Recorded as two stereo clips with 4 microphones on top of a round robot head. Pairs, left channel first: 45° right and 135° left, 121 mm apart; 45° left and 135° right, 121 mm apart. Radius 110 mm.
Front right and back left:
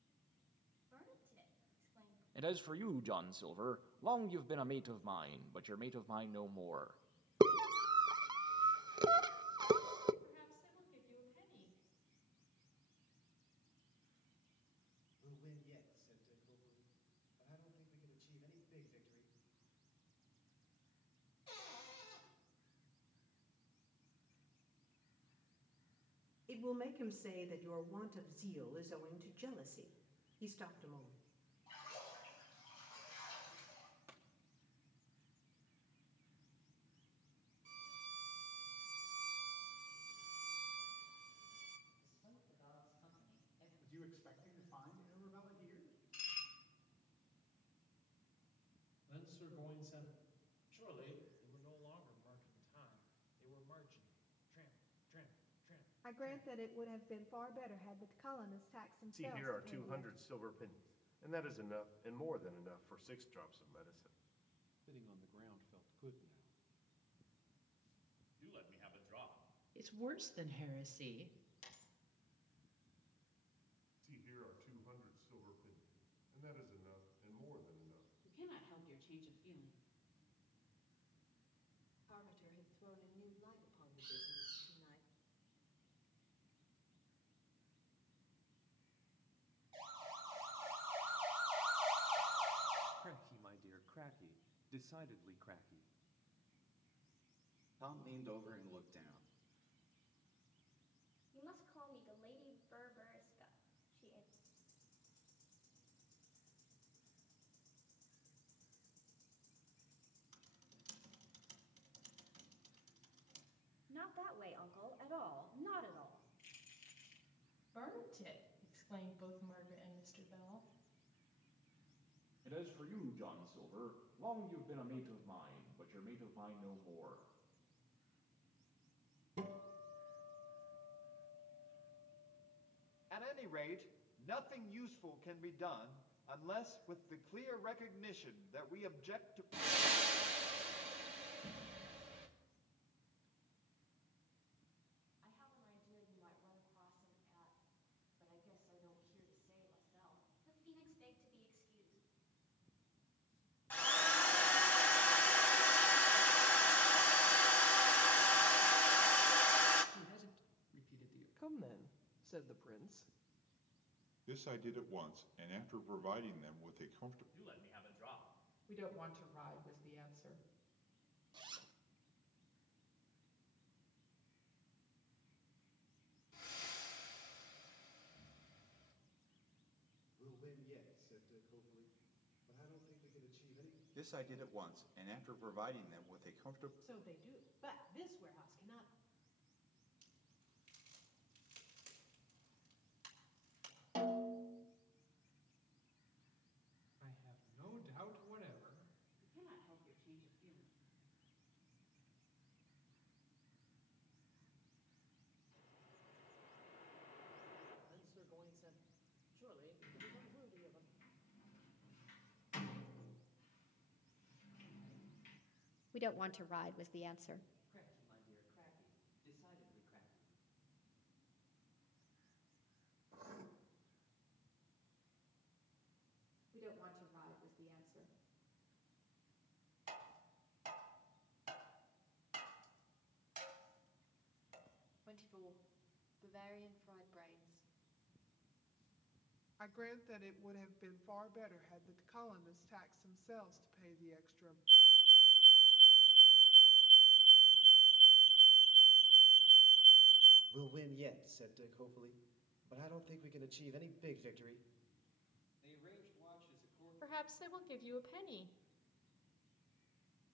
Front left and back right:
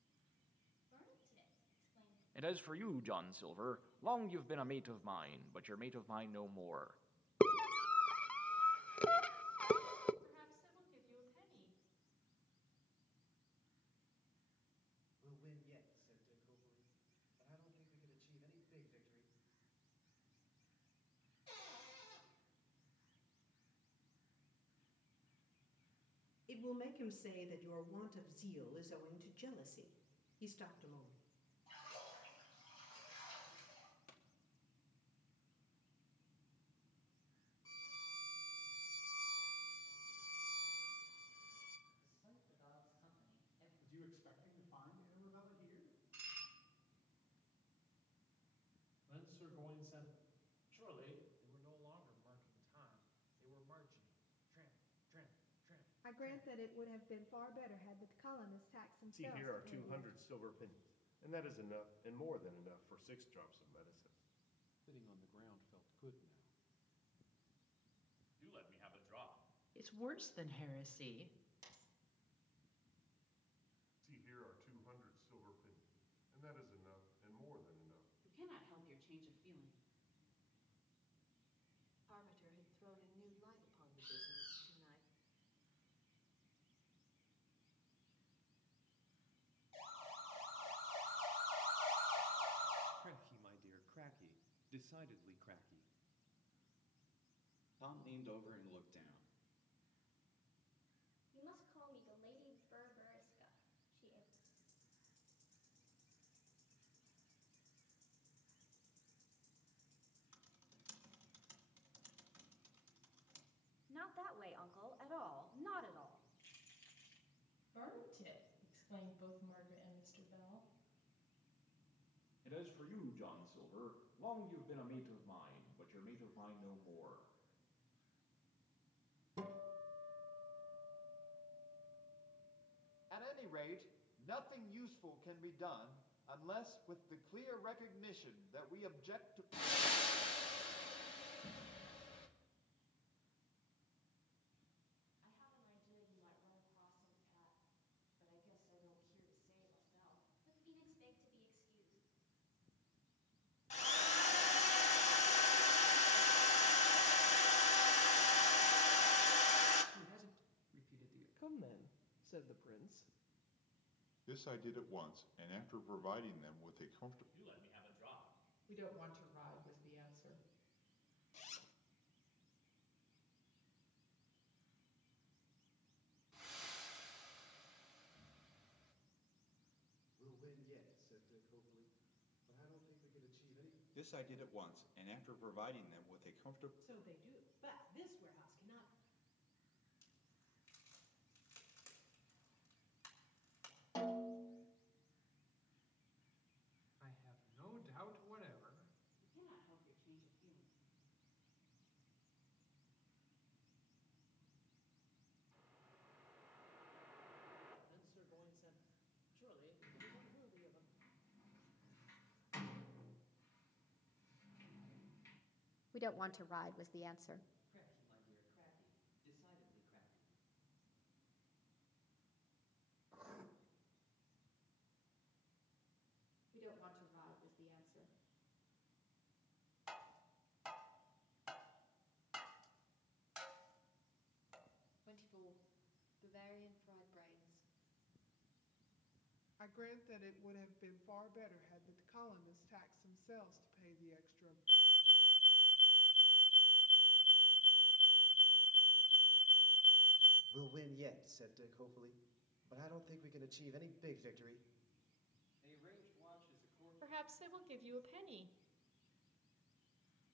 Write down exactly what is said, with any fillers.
And as for you, John Silver, long you've been a mate of mine, but you're mate of mine no more. Perhaps I will give you a penny. We'll win yet, said Dick hopefully, but I don't think we can achieve any big victory. It will make him say that your want of zeal is owing to jealousy. He stopped a moment. Despite the god's company, every... Do you expect me to find Arabella here? Then Sir Gawain said, surely they were no longer marking time. They were marching. Tramp, tramp, tramp. I grant that it would have been far better had the colonists taxed themselves. See, here are two hundred silver pennies, and that is enough, and more than enough, for six drops of medicine. Sitting on the ground felt good now. Do let me have a drop. It's worse than heresy. See, here are two hundred silver pennies, and that is enough, and more than enough. You cannot help your change of feeling. Arbiter had thrown a new light upon the business tonight. Cracky, my dear, cracky. Decidedly cracky. Tom leaned over and looked down. You must call me the Lady Berberiska, she answered. Not that way, Uncle, at all. Not at all. Burnt it, exclaimed both Margaret and Mister Bell. And as for you, John Silver, long you've been a mate of mine, but you're mate of mine no more. At any rate, nothing useful can be done unless with the clear recognition that we object to... I have an idea you might run across some cat, but I guess I don't hear to say myself. The Phoenix begged to be excused. She hasn't, repeated the... Come then, said the prince. This I did at once, and after providing them with a comfortable... You let me have a drop. We don't want to ride, was the answer. We'll win yet, said Dick hopefully, but I don't think we can achieve any... This I did at once, and after providing them with a comfortable... So they do, but this warehouse cannot... I have no doubt whatever. You cannot help your change of feeling. Then Sir Gawain said, surely it is unworthy of him. We don't want to ride, was the answer. Cracky, my dear, cracky. Decidedly cracky. We don't want to ride, was the answer. Twenty-four. Bavarian fried brains. I grant that it would have been far better had the colonists taxed themselves to pay the extra. We'll win yet, said Dick hopefully, but I don't think we can achieve any big victory. They arranged watches according... Perhaps I will give you a penny.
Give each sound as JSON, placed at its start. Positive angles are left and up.
{"t": 0.9, "sound": "a woman speaking", "azimuth_deg": 55, "distance_m": 4.0}
{"t": 2.4, "sound": "a man speaking", "azimuth_deg": 155, "distance_m": 0.5}
{"t": 7.4, "sound": "a scream", "azimuth_deg": 120, "distance_m": 0.6}
{"t": 10.2, "sound": "a woman speaking", "azimuth_deg": -40, "distance_m": 6.5}
{"t": 15.2, "sound": "a man speaking", "azimuth_deg": -30, "distance_m": 5.0}
{"t": 21.5, "sound": "a cupboard door", "azimuth_deg": 0, "distance_m": 5.5}
{"t": 26.5, "sound": "a woman speaking", "azimuth_deg": 60, "distance_m": 1.8}
{"t": 31.7, "sound": "a splash", "azimuth_deg": 5, "distance_m": 5.0}
{"t": 34.1, "sound": "a pop", "azimuth_deg": 60, "distance_m": 1.4}
{"t": 37.6, "sound": "a violin", "azimuth_deg": 105, "distance_m": 2.0}
{"t": 41.9, "sound": "a man speaking", "azimuth_deg": -5, "distance_m": 6.5}
{"t": 43.8, "sound": "a man speaking", "azimuth_deg": 30, "distance_m": 3.0}
{"t": 46.1, "sound": "dishes clattering", "azimuth_deg": -55, "distance_m": 3.5}
{"t": 49.1, "sound": "a man speaking", "azimuth_deg": -30, "distance_m": 7.5}
{"t": 51.4, "sound": "a man speaking", "azimuth_deg": -70, "distance_m": 1.7}
{"t": 56.0, "sound": "a woman speaking", "azimuth_deg": 35, "distance_m": 0.6}
{"t": 59.1, "sound": "a man speaking", "azimuth_deg": 40, "distance_m": 1.3}
{"t": 64.9, "sound": "a man speaking", "azimuth_deg": 95, "distance_m": 1.1}
{"t": 68.4, "sound": "a man speaking", "azimuth_deg": 135, "distance_m": 2.5}
{"t": 69.8, "sound": "a woman speaking", "azimuth_deg": 125, "distance_m": 1.3}
{"t": 71.6, "sound": "a dropped coin", "azimuth_deg": -70, "distance_m": 0.8}
{"t": 74.0, "sound": "a man speaking", "azimuth_deg": 135, "distance_m": 3.0}
{"t": 78.2, "sound": "a woman speaking", "azimuth_deg": -40, "distance_m": 3.0}
{"t": 82.1, "sound": "a woman speaking", "azimuth_deg": -40, "distance_m": 2.5}
{"t": 84.0, "sound": "a bird", "azimuth_deg": 125, "distance_m": 2.5}
{"t": 89.7, "sound": "a siren", "azimuth_deg": 90, "distance_m": 3.0}
{"t": 93.0, "sound": "a man speaking", "azimuth_deg": -160, "distance_m": 0.5}
{"t": 97.8, "sound": "a man speaking", "azimuth_deg": 65, "distance_m": 1.7}
{"t": 101.3, "sound": "a woman speaking", "azimuth_deg": 30, "distance_m": 3.5}
{"t": 104.3, "sound": "ticking", "azimuth_deg": 15, "distance_m": 9.0}
{"t": 110.3, "sound": "typing on a keyboard", "azimuth_deg": 155, "distance_m": 1.8}
{"t": 113.9, "sound": "a woman speaking", "azimuth_deg": 140, "distance_m": 1.4}
{"t": 116.4, "sound": "keys jangling", "azimuth_deg": -25, "distance_m": 1.6}
{"t": 117.7, "sound": "a woman speaking", "azimuth_deg": 40, "distance_m": 7.5}
{"t": 122.5, "sound": "a man speaking", "azimuth_deg": 70, "distance_m": 1.7}
{"t": 129.4, "sound": "a guitar", "azimuth_deg": 165, "distance_m": 1.5}
{"t": 133.1, "sound": "a man speaking", "azimuth_deg": -5, "distance_m": 1.0}
{"t": 139.5, "sound": "breathing", "azimuth_deg": 90, "distance_m": 1.0}
{"t": 145.2, "sound": "a woman speaking", "azimuth_deg": 55, "distance_m": 8.0}
{"t": 150.4, "sound": "a woman speaking", "azimuth_deg": 35, "distance_m": 8.5}
{"t": 153.7, "sound": "a drill", "azimuth_deg": 30, "distance_m": 1.3}
{"t": 159.9, "sound": "a man speaking", "azimuth_deg": -70, "distance_m": 2.5}
{"t": 161.4, "sound": "a woman speaking", "azimuth_deg": 40, "distance_m": 0.5}
{"t": 164.3, "sound": "a man speaking", "azimuth_deg": 100, "distance_m": 0.8}
{"t": 167.3, "sound": "a man speaking", "azimuth_deg": 20, "distance_m": 5.5}
{"t": 168.7, "sound": "a woman speaking", "azimuth_deg": 30, "distance_m": 5.0}
{"t": 171.3, "sound": "a zipper", "azimuth_deg": 80, "distance_m": 0.5}
{"t": 176.3, "sound": "breathing", "azimuth_deg": -45, "distance_m": 2.5}
{"t": 180.2, "sound": "a man speaking", "azimuth_deg": -5, "distance_m": 2.5}
{"t": 183.9, "sound": "a man speaking", "azimuth_deg": 75, "distance_m": 1.2}
{"t": 186.8, "sound": "a woman speaking", "azimuth_deg": 35, "distance_m": 4.0}
{"t": 190.0, "sound": "a crack", "azimuth_deg": 115, "distance_m": 3.5}
{"t": 193.9, "sound": "a snare drum", "azimuth_deg": 105, "distance_m": 1.0}
{"t": 197.0, "sound": "a man speaking", "azimuth_deg": 130, "distance_m": 2.5}
{"t": 199.2, "sound": "a woman speaking", "azimuth_deg": 60, "distance_m": 3.5}
{"t": 205.5, "sound": "a whoosh", "azimuth_deg": -50, "distance_m": 6.5}
{"t": 207.9, "sound": "a man speaking", "azimuth_deg": 65, "distance_m": 2.5}
{"t": 209.8, "sound": "a sliding door", "azimuth_deg": -20, "distance_m": 1.6}
{"t": 215.9, "sound": "a woman speaking", "azimuth_deg": -15, "distance_m": 0.6}
{"t": 217.7, "sound": "a man speaking", "azimuth_deg": 15, "distance_m": 9.0}
{"t": 223.1, "sound": "writing", "azimuth_deg": 145, "distance_m": 1.7}
{"t": 226.5, "sound": "a woman speaking", "azimuth_deg": 70, "distance_m": 4.0}
{"t": 229.9, "sound": "tapping", "azimuth_deg": 140, "distance_m": 3.0}
{"t": 235.1, "sound": "a woman speaking", "azimuth_deg": 50, "distance_m": 2.0}
{"t": 239.6, "sound": "a woman speaking", "azimuth_deg": 45, "distance_m": 1.1}
{"t": 244.7, "sound": "a fire alarm", "azimuth_deg": 145, "distance_m": 2.5}
{"t": 250.5, "sound": "a man speaking", "azimuth_deg": 170, "distance_m": 1.1}
{"t": 255.6, "sound": "a man speaking", "azimuth_deg": -25, "distance_m": 7.5}
{"t": 257.0, "sound": "a woman speaking", "azimuth_deg": -100, "distance_m": 1.0}